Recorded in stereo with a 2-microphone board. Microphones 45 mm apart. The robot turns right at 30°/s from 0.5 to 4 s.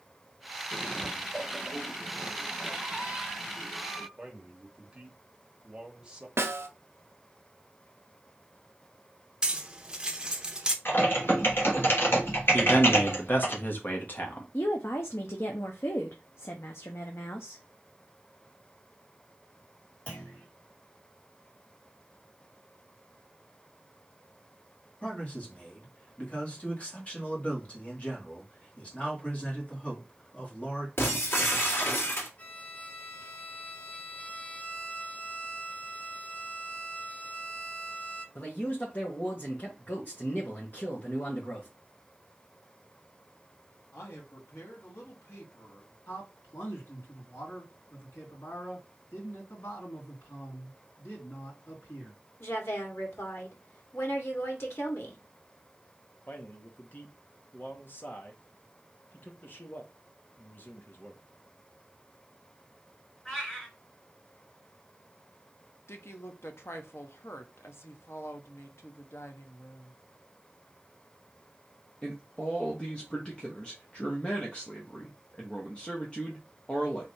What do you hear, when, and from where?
0.7 s a squeak: 165° left, 1.9 m; by 4.1 s 95° right, 1.9 m
4.2 s a man speaking: 20° right (ahead or behind), 1.2 m
6.4 s a snare drum: 70° right (ahead or behind), 0.8 m
9.4 s cutlery clinking: 20° right (ahead or behind), 0.7 m
10.8 s typing on a keyboard: 60° left (ahead or behind), 1.4 m
12.5 s a man speaking: 50° left (ahead or behind), 1.5 m
14.5 s a woman speaking: 75° left (ahead or behind), 0.7 m
20.1 s a clunk: 40° left (ahead or behind), 2.5 m
25.0 s a man speaking: 35° left (ahead or behind), 2 m
31.0 s breaking glass: 65° left (ahead or behind), 2 m
32.4 s a violin: 35° left (ahead or behind), 1.1 m
38.4 s a man speaking: 45° left (ahead or behind), 1.7 m
43.9 s a man speaking: 75° left (ahead or behind), 1.9 m
46.1 s a man speaking: 70° left (ahead or behind), 3 m
52.4 s a woman speaking: 70° left (ahead or behind), 1.7 m
56.3 s a man speaking: 50° left (ahead or behind), 1.2 m
63.2 s a cat meowing: 15° left (ahead or behind), 2.5 m
65.9 s a woman speaking: 70° left (ahead or behind), 0.9 m
72.0 s a man speaking: 25° left (ahead or behind), 1.0 m